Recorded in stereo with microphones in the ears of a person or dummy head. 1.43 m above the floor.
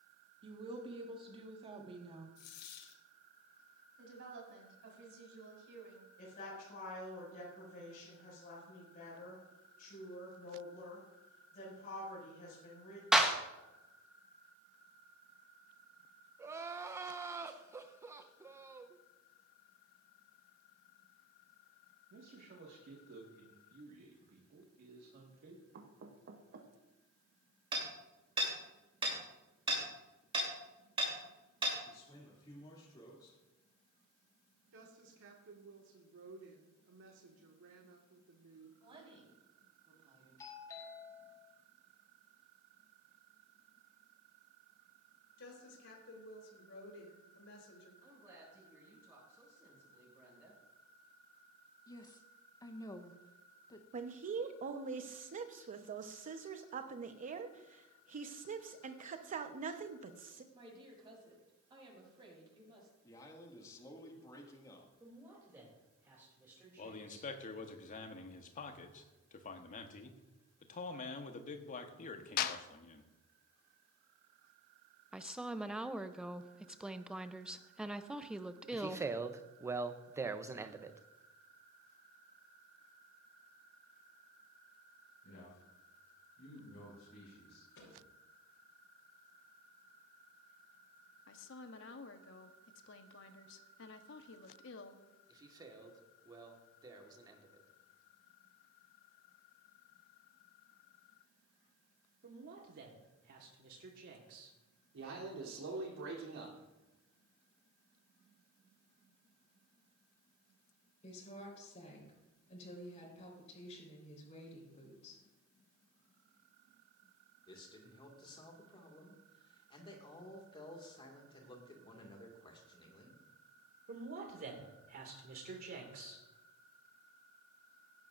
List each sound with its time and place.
0.4 s a woman speaking: 35° right (ahead or behind), 1.6 m
2.4 s a dropped coin: 60° left (ahead or behind), 1.3 m
4.0 s a woman speaking: 75° right (ahead or behind), 4.5 m
6.2 s a woman speaking: 45° left (ahead or behind), 6 m
13.1 s a clap: 5° right (ahead or behind), 1.1 m
16.4 s crying: 20° right (ahead or behind), 0.7 m
22.1 s a man speaking: 60° right (ahead or behind), 1.8 m
25.7 s knocking: 55° right (ahead or behind), 1.5 m
27.7 s hammering: 30° right (ahead or behind), 3 m
31.9 s a man speaking: 25° left (ahead or behind), 2.5 m
34.7 s a woman speaking: 75° right (ahead or behind), 1.7 m
38.8 s a woman speaking: 30° right (ahead or behind), 4.5 m
40.4 s a doorbell: 25° left (ahead or behind), 3.5 m
45.4 s a woman speaking: 70° left (ahead or behind), 3 m
48.0 s a woman speaking: 10° right (ahead or behind), 6.5 m
51.9 s a woman speaking: 20° left (ahead or behind), 1.0 m
53.9 s a woman speaking: 45° right (ahead or behind), 0.9 m
60.5 s a woman speaking: 20° right (ahead or behind), 6.5 m
63.0 s a man speaking: 25° left (ahead or behind), 2 m
65.0 s a man speaking: 10° right (ahead or behind), 3 m
66.8 s a man speaking: 40° left (ahead or behind), 1.1 m
72.4 s a clap: 60° left (ahead or behind), 0.8 m
75.1 s a woman speaking: centre (ahead or behind), 0.6 m
78.7 s a man speaking: 15° right (ahead or behind), 0.6 m
85.2 s a man speaking: 50° left (ahead or behind), 5.5 m
87.8 s a thud: 80° left, 6 m
91.3 s a woman speaking: 65° left (ahead or behind), 1.0 m
95.3 s a man speaking: 20° right (ahead or behind), 1.5 m
102.2 s a man speaking: 50° right (ahead or behind), 1.4 m
104.9 s a man speaking: 75° right (ahead or behind), 3 m
111.0 s a woman speaking: 45° left (ahead or behind), 4.5 m
117.5 s a man speaking: 25° left (ahead or behind), 2 m
123.9 s a man speaking: 50° right (ahead or behind), 2 m